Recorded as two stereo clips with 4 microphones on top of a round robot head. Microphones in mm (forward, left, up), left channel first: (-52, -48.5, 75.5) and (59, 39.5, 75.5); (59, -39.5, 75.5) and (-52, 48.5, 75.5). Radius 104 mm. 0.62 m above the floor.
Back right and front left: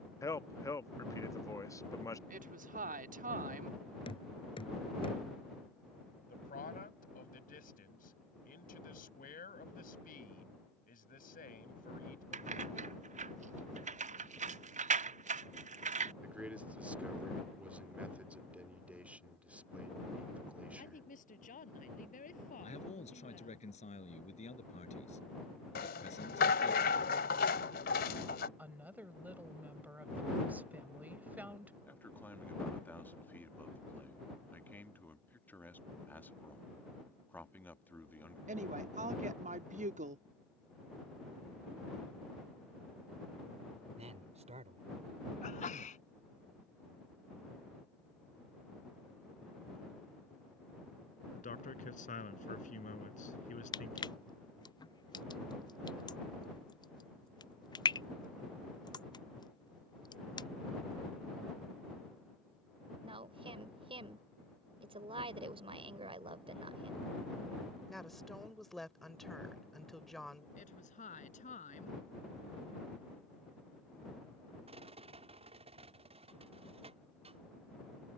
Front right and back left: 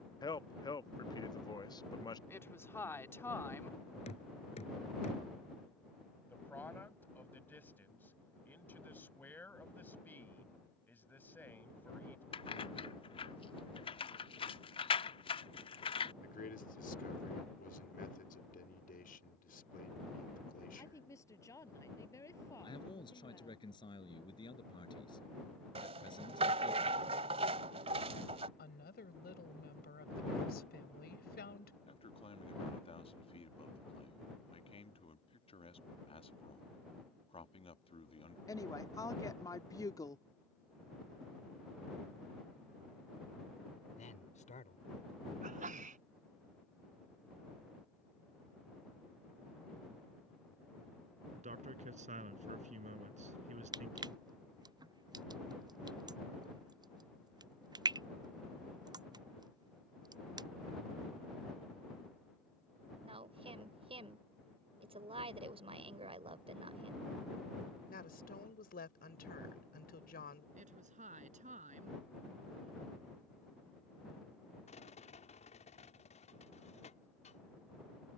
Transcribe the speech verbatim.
Help, help, repeated the voice, but much... It was high time. The product of the distance into the square of the speed is the same for meter. The greatest discovery was in methods of denudation displayed beneath the glacier. I think Mister John might be very far. I have always tried to reconcile you with the other parties. Another little member of the Reese family found... After climbing about a thousand feet above the lake, I came to a picturesque massive rock cropping up through the under... Anyway, I'll get my bugle. Then, startled. The doctor kept silent for a few moments. He was thinking. No, him, him. It's a lie that it was my anger I loved and not him. Not a stone was left unturned until John... It was high time.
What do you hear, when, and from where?
0.2 s a man speaking: 85° right
2.3 s a woman speaking: 35° left
4.1 s knocking: 85° right
6.3 s a man speaking: 115° right
12.3 s keys jangling: 10° left
16.2 s a man speaking: 40° right
20.8 s a woman speaking: 110° right
22.6 s a man speaking: 100° right
25.8 s a rattle: 165° right
28.6 s a woman speaking: 40° right
31.9 s a man speaking: 70° right
38.5 s a woman speaking: 25° left
44.0 s a man speaking: 5° right
45.4 s a sneeze: straight behind
51.3 s a man speaking: 175° right
53.7 s crushing: straight behind
63.0 s a woman speaking: 90° left
67.9 s a woman speaking: 50° right
70.5 s a woman speaking: straight behind
74.7 s a rattle: 5° right